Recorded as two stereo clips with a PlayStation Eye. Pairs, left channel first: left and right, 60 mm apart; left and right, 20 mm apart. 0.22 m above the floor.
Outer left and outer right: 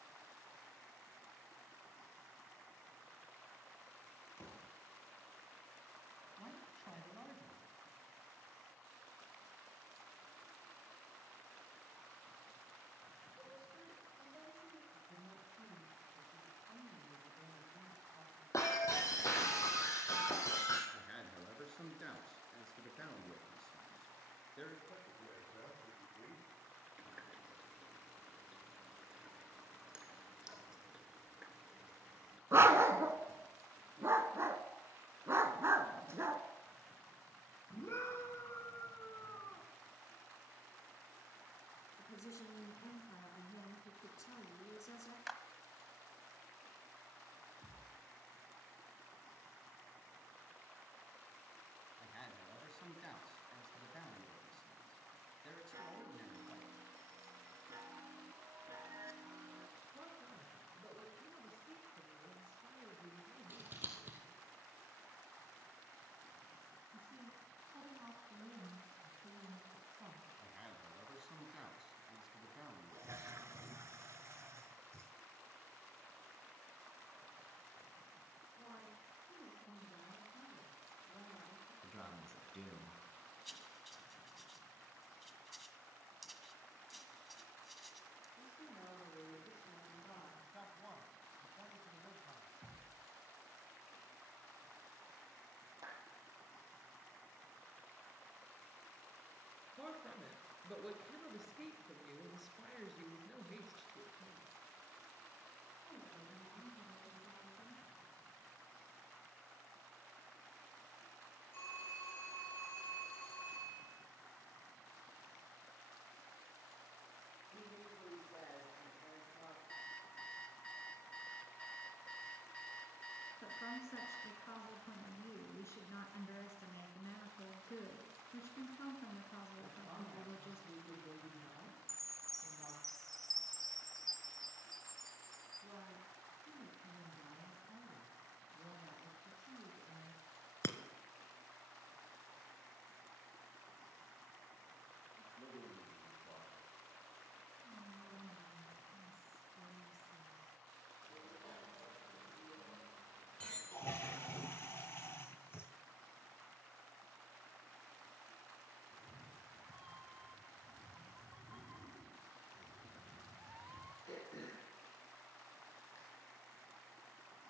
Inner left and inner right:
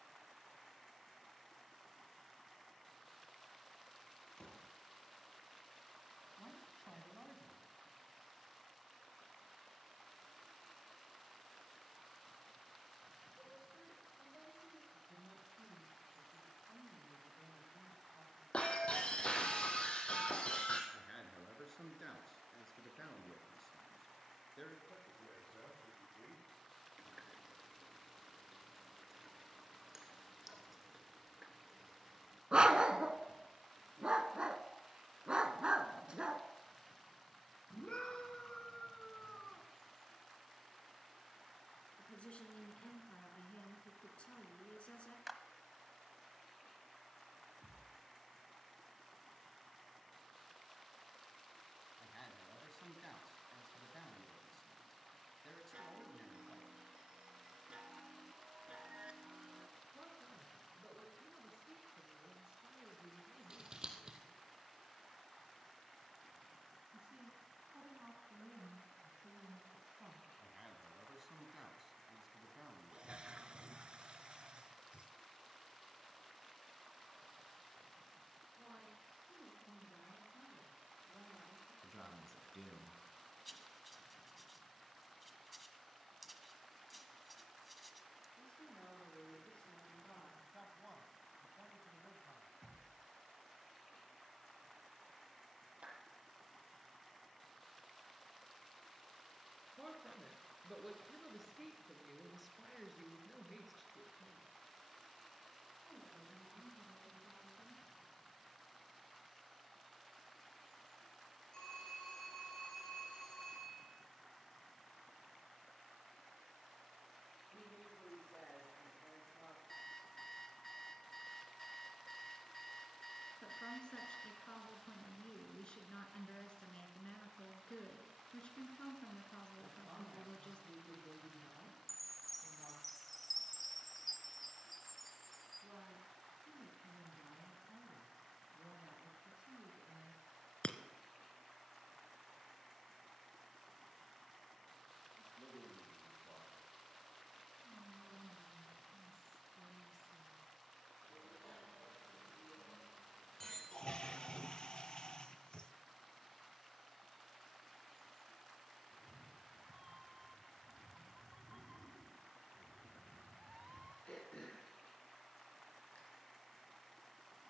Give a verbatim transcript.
Why not try the larger one? It was great. I'm glad to see it. Good night, too. This is a tiny little bit of things talking. I had, however, some doubt as to the value of these stones. They're perfectly exact, would you please? The position in the Empire I hear he could tell you is as a... I had, however, some doubt as to the value of these stones. They're extraordinary white. Well done. But what came out of speech from you inspired you with no need. You see, cutting off the limbs and filling it with funk. I had, however, some doubt as to the value of these stones. Why, he may come and die of hunger, whereas... The dramas of doom. Don't you know, Marie, it's letting God. Stop what? He pointed to the woodpile. Far from it, but what cannot escape from you inspires you with no haste to attain. Hello, then, General Jonathan. He means what he says, and the time's come. But from such a causal point of view, we should not underestimate the manifold good which can come from the causal effect of religious... The sacred lady mine? Remark. Why, he may come and die of hunger, worn out with fatigue, and... The Slytherins inquire. Namely, conspiracy.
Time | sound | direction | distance
4.4 | a door slam | 45° left (ahead or behind) | 4 m
6.4 | a man speaking | centre (ahead or behind) | 1.7 m
13.4 | a woman speaking | 15° right (ahead or behind) | 9 m
14.9 | a woman speaking | 15° right (ahead or behind) | 6 m
18.5 | breaking glass | 55° left (ahead or behind) | 2.5 m
20.9 | a man speaking | 10° left (ahead or behind) | 3 m
24.9 | a man speaking | 75° left (ahead or behind) | 8.5 m
27.0 | a running tap | 15° right (ahead or behind) | 1.9 m
32.5 | a dog barking | 45° right (ahead or behind) | 1.0 m
37.7 | a scream | 45° left (ahead or behind) | 2 m
42.0 | a woman speaking | 65° left (ahead or behind) | 2.5 m
45.3 | a clap | centre (ahead or behind) | 1.1 m
47.6 | a thud | 70° right (ahead or behind) | 6 m
52.0 | a man speaking | 10° left (ahead or behind) | 2.0 m
55.7 | a chime | 55° right (ahead or behind) | 1.1 m
59.9 | a woman speaking | 35° right (ahead or behind) | 3 m
63.5 | scissors | 35° right (ahead or behind) | 2 m
66.9 | a woman speaking | 35° right (ahead or behind) | 2.5 m
70.4 | a man speaking | 10° right (ahead or behind) | 1.9 m
72.9 | a toilet flushing | 55° right (ahead or behind) | 1.0 m
78.6 | a woman speaking | 70° left (ahead or behind) | 4.5 m
81.8 | a man speaking | 10° left (ahead or behind) | 2.5 m
83.5 | writing | centre (ahead or behind) | 1.4 m
88.4 | a woman speaking | 50° left (ahead or behind) | 10 m
90.4 | a man speaking | centre (ahead or behind) | 1.3 m
92.6 | a thud | 20° right (ahead or behind) | 8 m
95.8 | a clap | 75° right (ahead or behind) | 5.5 m
99.8 | a woman speaking | centre (ahead or behind) | 3 m
105.8 | a woman speaking | 40° left (ahead or behind) | 9.5 m
111.5 | a phone ringing | 40° left (ahead or behind) | 9 m
117.5 | a woman speaking | 80° left | 8.5 m
119.7 | an alarm clock | 20° left (ahead or behind) | 2.0 m
123.4 | a woman speaking | 50° left (ahead or behind) | 3 m
129.6 | a woman speaking | 40° right (ahead or behind) | 7.5 m
131.9 | a chime | 5° left (ahead or behind) | 0.7 m
135.6 | a woman speaking | 50° right (ahead or behind) | 2.5 m
140.6 | breaking glass | 50° left (ahead or behind) | 0.9 m
145.2 | a man speaking | 60° left (ahead or behind) | 9 m
147.6 | whispering | 5° right (ahead or behind) | 4 m
151.1 | a bicycle bell | 20° left (ahead or behind) | 4.5 m
153.7 | a toilet flushing | 40° left (ahead or behind) | 1.0 m
158.9 | a cat meowing | 20° right (ahead or behind) | 1.6 m
164.1 | throat clearing | 60° left (ahead or behind) | 5.5 m